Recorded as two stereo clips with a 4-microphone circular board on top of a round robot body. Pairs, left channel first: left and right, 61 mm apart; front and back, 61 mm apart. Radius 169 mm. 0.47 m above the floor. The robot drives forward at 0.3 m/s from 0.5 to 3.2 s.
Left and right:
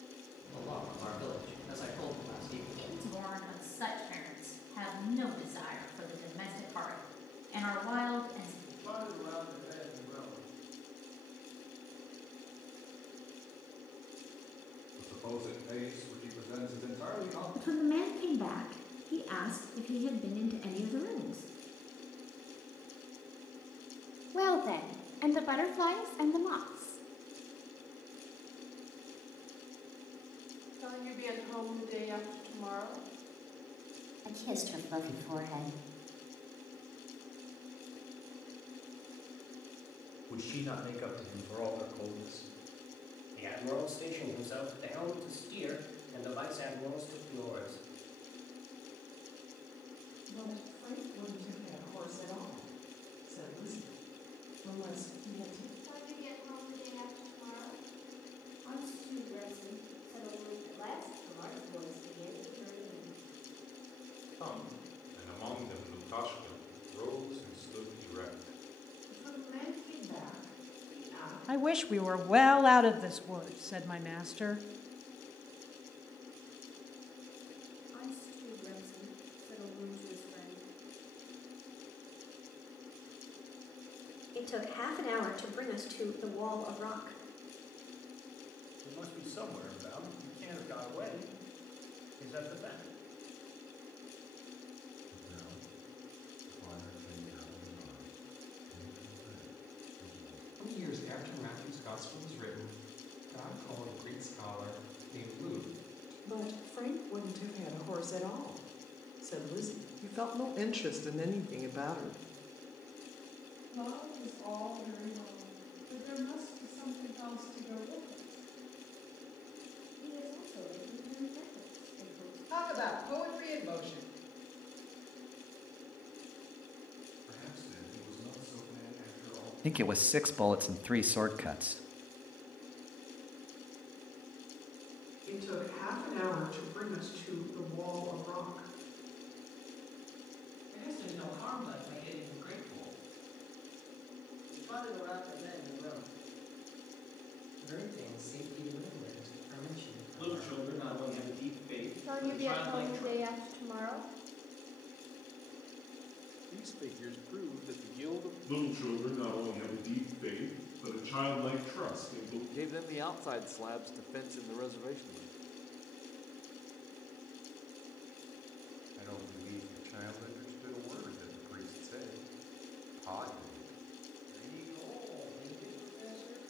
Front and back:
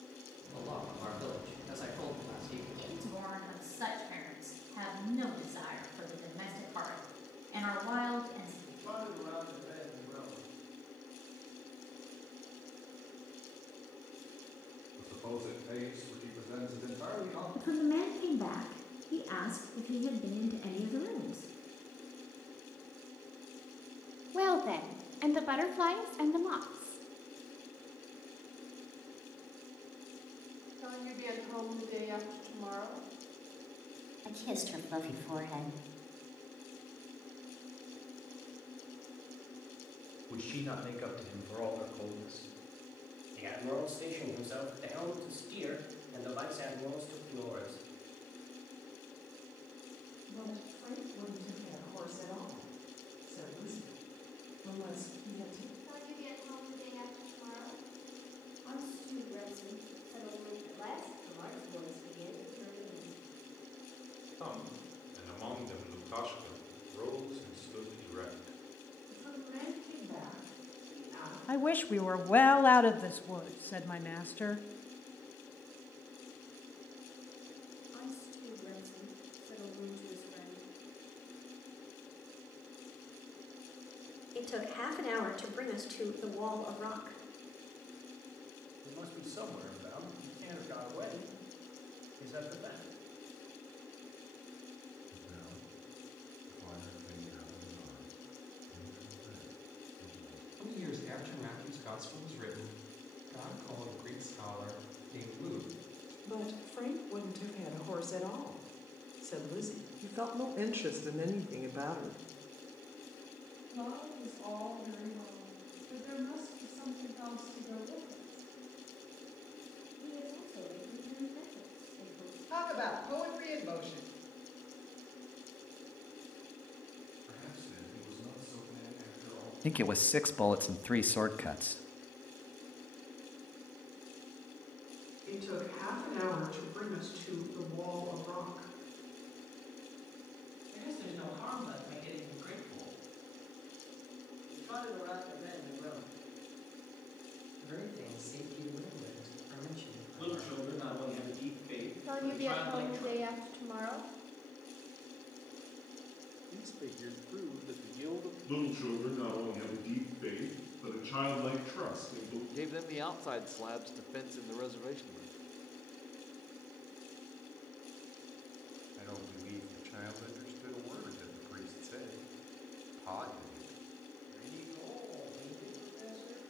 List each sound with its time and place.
0.5 s a man speaking: 90° left, 5 m; by 2.6 s 100° left, 5 m
2.8 s a woman speaking: 145° left, 4.5 m
8.7 s a man speaking: 100° left, 5.5 m
15.0 s a man speaking: 120° left, 3 m
17.6 s a woman speaking: 40° left, 1.7 m
24.3 s a woman speaking: 115° left, 1.5 m
30.8 s a woman speaking: 145° left, 3 m
34.2 s a woman speaking: 130° right, 2 m
40.3 s a man speaking: 65° left, 2.0 m
43.4 s a man speaking: 115° left, 3.5 m
50.3 s a woman speaking: 50° left, 7.5 m
55.9 s a woman speaking: 80° left, 5 m
58.6 s a woman speaking: 75° left, 4.5 m
60.6 s a woman speaking: 95° left, 5.5 m
64.4 s a man speaking: 90° left, 3.5 m
69.1 s a woman speaking: 130° left, 4.5 m
71.5 s a woman speaking: 20° right, 0.8 m
77.9 s a woman speaking: 50° left, 2.5 m
84.3 s a woman speaking: 90° left, 2.5 m
88.8 s a man speaking: 155° left, 2.5 m
95.1 s a man speaking: 105° left, 6 m
100.6 s a man speaking: 105° left, 4 m
106.2 s a woman speaking: 85° left, 2.5 m
110.0 s a woman speaking: 170° right, 1.2 m
113.7 s a woman speaking: 110° left, 3.5 m
120.0 s a woman speaking: 50° left, 1.8 m
122.5 s a woman speaking: 75° left, 3.5 m
127.3 s a man speaking: 110° left, 4.5 m
129.6 s a man speaking: 40° right, 0.7 m
135.3 s a woman speaking: 90° left, 7 m
140.7 s a woman speaking: 100° left, 6.5 m
144.5 s a man speaking: 95° left, 6.5 m
147.6 s a man speaking: 90° left, 7 m
150.2 s a man speaking: 75° left, 6.5 m
152.1 s a woman speaking: 135° right, 1.5 m
156.5 s a man speaking: 175° right, 1.5 m
158.5 s a man speaking: 60° left, 7 m
162.5 s a man speaking: 70° left, 0.8 m
169.0 s a man speaking: 135° right, 1.9 m
174.3 s a man speaking: 75° left, 4.5 m